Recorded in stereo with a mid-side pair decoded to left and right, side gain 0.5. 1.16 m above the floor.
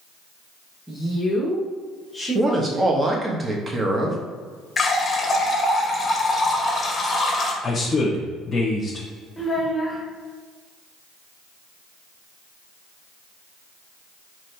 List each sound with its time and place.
0.9 s a woman speaking: 10° left, 1.3 m
2.4 s a man speaking: 30° right, 1.2 m
4.8 s a running tap: 30° left, 1.1 m
7.6 s a man speaking: 30° left, 1.1 m
9.4 s a child speaking: 20° left, 1.4 m